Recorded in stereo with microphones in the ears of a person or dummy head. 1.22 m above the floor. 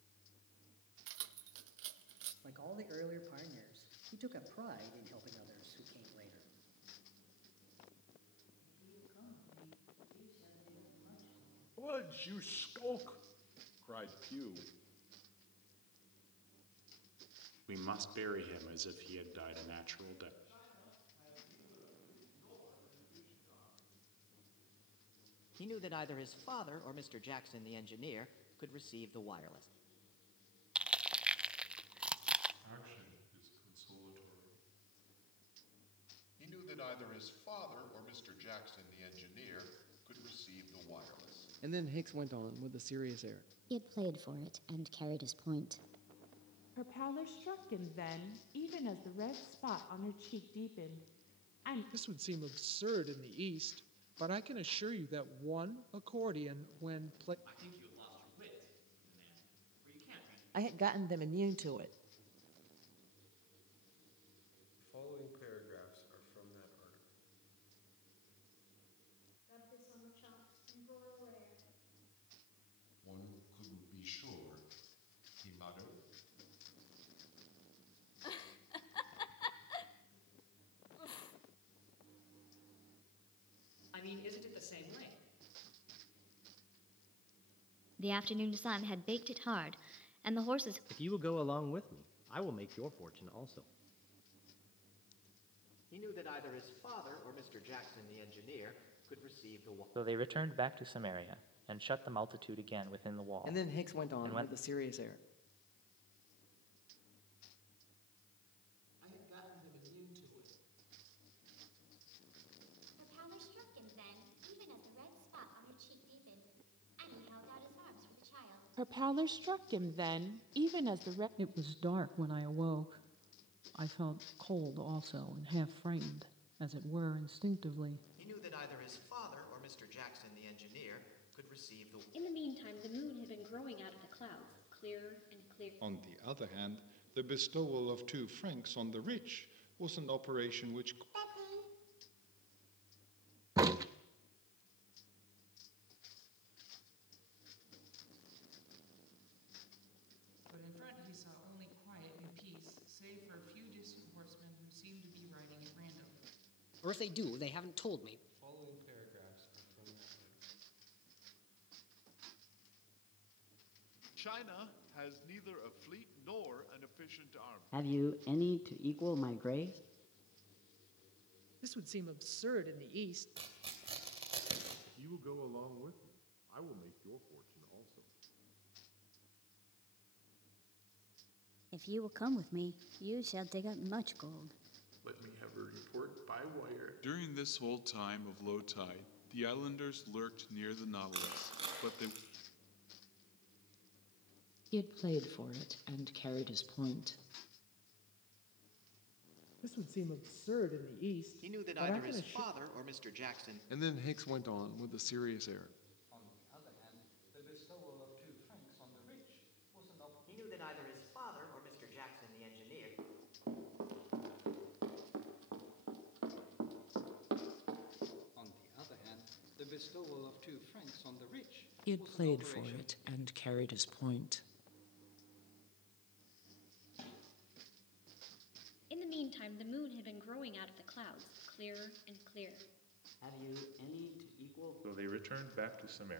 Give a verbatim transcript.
Like all the earlier pioneers, he took a pride in helping others who came later. Would you skulk? Cried Pew. We must bury him as if he had died a natural death. He knew that either his father or Mister Jackson, the engineer, could receive the wireless. Action is consolatory. He knew that either his father or Mister Jackson, the engineer, could receive the wireless. And then Hicks went on with a serious air. He had played for it and carried his point. Her pallor struck him then, even as the red spot on her cheek deepened. And this would seem absurd in the East, but I can assure you that one accordion, when played... I think you lost your wit, man, for you can't... I had gotten them immune to it. The following paragraphs are from that article. Got this on the chops in rural air. One couldn't be sure, he muttered. I mean, isn't it the same way? The afternoon sun had baked it hard, and the horses... If you will go along with me, I will make your fortune also. He knew that either his father or Mister Jackson, the engineer, could receive the wall. So they returned back to Samaria, and shut the multitude again within the wall. And then Hicks went on with a serious air. I had gotten them immune to it. Her pallor struck him then, even as the red spot on her cheek deepened, and he held out his arms for the child. Her pallor struck him then, even as the red... It was dark when I awoke. I felt cold also, and half frightened, as it were, instinctively. He knew that either his father or Mister Jackson, the engineer, could receive the... In the meantime, the moon had been growing out of the clouds, clearer and clearer. On the other hand, the bestowal of two francs on the rich was an operation which... But in front he saw only quiet and peace, save for a few distant horsemen who seemed to be riding at random. Or if they do, they haven't told me. The following paragraphs are from that letter. China has neither a fleet nor an efficient army. Have you any to equal my grace? This would seem absurd in the East. If you will go along with me, I will make your fortune also. If you will come with me, you shall dig up much gold. Let me have a report by wire. During this whole time of low tide, the islanders lurked near the Nautilus, but they... He had played for it and carried his point. This would seem absurd in the East. He knew that either his father or Mister Jackson... And then Hicks went on with a serious air. On the other hand, the bestowal of two francs on the rich was an op- He knew that either his father or Mister Jackson, the engineer... On the other hand, the bestowal of two francs on the rich... He had played for it and carried his point. In the meantime, the moon had been growing out of the clouds, clearer and clearer. Have you any to equal... So they returned back to Samaria.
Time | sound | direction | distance
1.1 | keys jangling | 65° right (ahead or behind) | 0.8 m
2.4 | a man speaking | 50° right (ahead or behind) | 2 m
8.6 | a woman speaking | 75° left (ahead or behind) | 8 m
11.8 | a man speaking | 10° left (ahead or behind) | 2.5 m
17.7 | a man speaking | 75° right (ahead or behind) | 3 m
20.4 | a man speaking | 55° left (ahead or behind) | 10 m
25.6 | a man speaking | 20° left (ahead or behind) | 0.9 m
30.8 | crushing | 10° right (ahead or behind) | 0.6 m
32.6 | a man speaking | 70° right (ahead or behind) | 8 m
36.4 | a man speaking | 30° left (ahead or behind) | 5 m
41.6 | a man speaking | 45° right (ahead or behind) | 0.5 m
43.7 | a woman speaking | 25° right (ahead or behind) | 0.6 m
46.8 | a woman speaking | 45° left (ahead or behind) | 1.5 m
51.9 | a woman speaking | 35° right (ahead or behind) | 0.8 m
57.5 | a man speaking | 85° right | 7 m
60.5 | a woman speaking | 45° right (ahead or behind) | 0.8 m
64.8 | a man speaking | 55° left (ahead or behind) | 4.5 m
69.5 | a woman speaking | 45° left (ahead or behind) | 5.5 m
73.0 | a man speaking | 75° left (ahead or behind) | 7.5 m
78.2 | a giggle | 25° left (ahead or behind) | 1.2 m
83.9 | a man speaking | 85° left | 6 m
88.0 | a woman speaking | 10° right (ahead or behind) | 0.8 m
90.9 | a man speaking | 5° left (ahead or behind) | 0.6 m
95.9 | a man speaking | 30° left (ahead or behind) | 3 m
100.0 | a man speaking | 30° right (ahead or behind) | 1.0 m
103.5 | a man speaking | 45° left (ahead or behind) | 1.5 m
109.0 | a woman speaking | 80° right | 9.5 m
113.0 | a woman speaking | 80° right | 5.5 m
118.8 | a woman speaking | 25° right (ahead or behind) | 0.6 m
121.4 | a woman speaking | 25° right (ahead or behind) | 0.7 m
128.2 | a man speaking | 80° left | 5 m
132.1 | a woman speaking | 30° left (ahead or behind) | 3 m
135.8 | a man speaking | 50° right (ahead or behind) | 1.4 m
141.1 | a child speaking | 85° right | 3 m
143.6 | a crack | 25° right (ahead or behind) | 0.7 m
150.5 | a woman speaking | 80° right | 7 m
156.8 | a man speaking | 20° left (ahead or behind) | 0.9 m
158.3 | a man speaking | 40° right (ahead or behind) | 5 m
164.2 | a man speaking | 70° left (ahead or behind) | 1.5 m
167.7 | a man speaking | 5° left (ahead or behind) | 0.9 m
171.6 | a woman speaking | 70° right (ahead or behind) | 1.2 m
173.4 | tearing paper | 30° right (ahead or behind) | 3 m
174.9 | a man speaking | 75° right (ahead or behind) | 1.4 m
181.7 | a woman speaking | 20° right (ahead or behind) | 0.6 m
185.0 | a man speaking | 70° right (ahead or behind) | 3.5 m
187.0 | a man speaking | 75° left (ahead or behind) | 1.4 m
191.1 | crushing | 30° right (ahead or behind) | 5 m
194.7 | a woman speaking | 15° left (ahead or behind) | 1.2 m
199.6 | a woman speaking | 35° left (ahead or behind) | 1.1 m
201.4 | a man speaking | 50° right (ahead or behind) | 2 m
203.7 | a man speaking | 75° left (ahead or behind) | 1.1 m
206.1 | a man speaking | 10° left (ahead or behind) | 9 m
210.3 | a man speaking | 10° left (ahead or behind) | 5.5 m
213.0 | running footsteps | 40° right (ahead or behind) | 3.5 m
218.4 | a man speaking | 45° left (ahead or behind) | 2.5 m
221.9 | a woman speaking | 65° left (ahead or behind) | 0.8 m
227.0 | a snare drum | 35° left (ahead or behind) | 7 m
228.9 | a woman speaking | 35° left (ahead or behind) | 2.5 m
233.2 | a man speaking | 60° left (ahead or behind) | 3.5 m
234.8 | a man speaking | 55° right (ahead or behind) | 2.5 m